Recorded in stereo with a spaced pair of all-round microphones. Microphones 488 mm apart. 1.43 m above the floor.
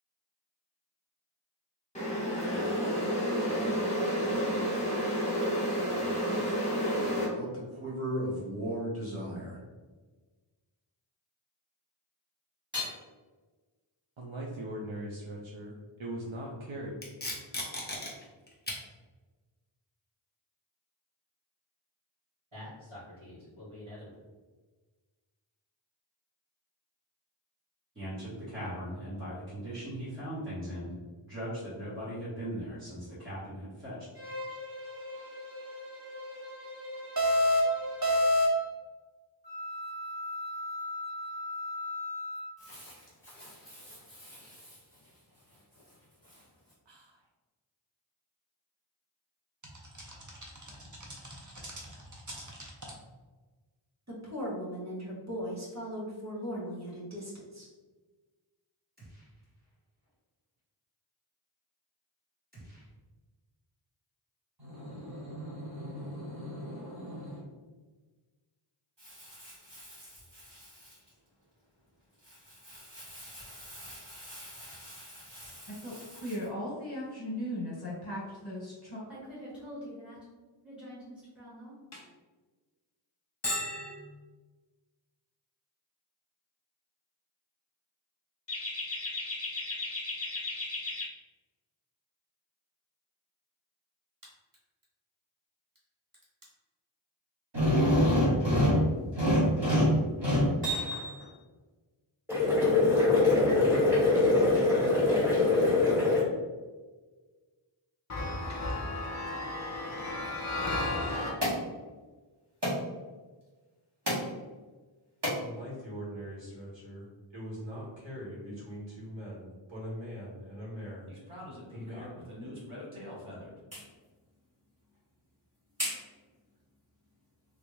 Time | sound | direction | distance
1.9 | boiling | 15° left (ahead or behind) | 1.1 m
7.4 | a man speaking | 30° right (ahead or behind) | 1.0 m
12.7 | hammering | 10° right (ahead or behind) | 1.8 m
14.2 | a man speaking | 70° right (ahead or behind) | 0.5 m
17.0 | tape being pulled | 20° left (ahead or behind) | 0.7 m
22.5 | a man speaking | 70° right (ahead or behind) | 1.9 m
27.9 | a man speaking | 25° right (ahead or behind) | 1.4 m
34.1 | a violin | 55° right (ahead or behind) | 0.9 m
37.2 | an alarm | 35° right (ahead or behind) | 0.5 m
39.4 | a flute | 15° right (ahead or behind) | 0.9 m
42.6 | footsteps | 15° left (ahead or behind) | 1.8 m
46.9 | whispering | 60° right (ahead or behind) | 0.6 m
49.6 | typing on a keyboard | 40° right (ahead or behind) | 0.6 m
54.1 | a woman speaking | 35° right (ahead or behind) | 1.1 m
59.0 | a gunshot | 20° right (ahead or behind) | 1.5 m
64.6 | breathing | 50° right (ahead or behind) | 1.5 m
69.0 | crumpling | 60° right (ahead or behind) | 1.9 m
75.7 | a woman speaking | 50° left (ahead or behind) | 1.5 m
79.1 | a woman speaking | centre (ahead or behind) | 1.4 m
81.9 | a snare drum | 35° left (ahead or behind) | 0.6 m
83.4 | a bell | 60° left (ahead or behind) | 0.9 m
88.5 | laughter | 30° left (ahead or behind) | 0.6 m
94.2 | a crack | 40° right (ahead or behind) | 1.1 m
97.5 | a drill | 60° right (ahead or behind) | 1.5 m
100.6 | hammering | 25° right (ahead or behind) | 1.6 m
102.3 | boiling | 5° right (ahead or behind) | 1.6 m
108.1 | a chime | 35° left (ahead or behind) | 0.7 m
111.4 | an alarm | 55° right (ahead or behind) | 1.2 m
115.4 | a man speaking | 60° right (ahead or behind) | 1.6 m
121.1 | a man speaking | 80° right | 1.2 m
123.7 | a clap | 30° right (ahead or behind) | 1.8 m